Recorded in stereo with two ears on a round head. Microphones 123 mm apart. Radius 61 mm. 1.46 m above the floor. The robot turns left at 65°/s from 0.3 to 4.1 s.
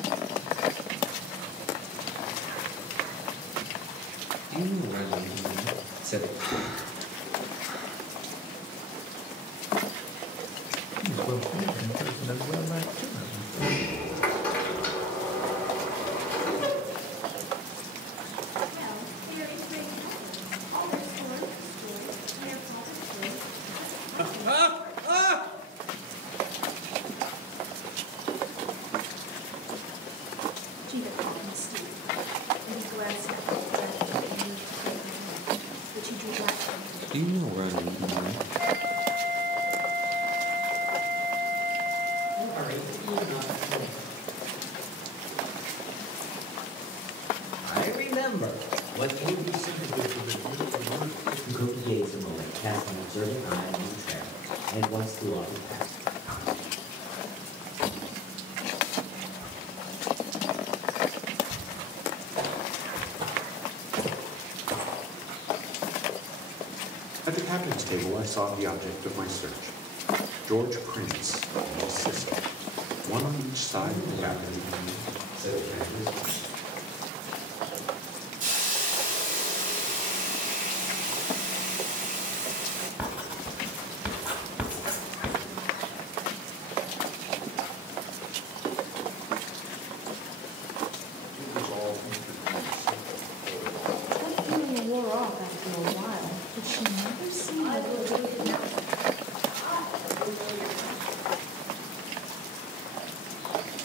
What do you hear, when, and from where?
4.5 s a man speaking: 70° right (ahead or behind), 1.7 m
6.4 s breathing: centre (ahead or behind), 1.1 m
11.0 s a man speaking: 15° left (ahead or behind), 0.8 m
13.5 s a sliding door: 10° left (ahead or behind), 2.5 m
18.7 s a woman speaking: 80° right, 1.9 m
24.2 s a scream: 75° right (ahead or behind), 1.0 m
30.9 s a woman speaking: 80° right, 1.7 m
37.1 s a man speaking: 40° right (ahead or behind), 0.6 m
38.6 s a flute: 25° right (ahead or behind), 4.5 m
42.4 s a man speaking: 60° right (ahead or behind), 3.5 m
47.6 s a man speaking: 40° left (ahead or behind), 1.2 m
49.2 s a man speaking: 20° right (ahead or behind), 1.6 m
51.5 s a man speaking: 20° left (ahead or behind), 1.3 m
56.2 s a whoosh: 25° right (ahead or behind), 4.5 m
62.4 s footsteps: 35° right (ahead or behind), 2.5 m; by 65.0 s 15° right (ahead or behind), 1.5 m
67.3 s a man speaking: 25° right (ahead or behind), 1.2 m
73.7 s a man speaking: 55° right (ahead or behind), 5 m
76.2 s a clunk: 65° right (ahead or behind), 2.5 m
78.4 s a hiss: 60° right (ahead or behind), 2 m
83.0 s writing: 10° right (ahead or behind), 1.5 m
84.9 s keys jangling: 30° right (ahead or behind), 1.2 m
91.4 s a man speaking: 10° right (ahead or behind), 1.5 m
94.2 s a woman speaking: 20° right (ahead or behind), 1.6 m
97.6 s a woman speaking: 80° right, 3 m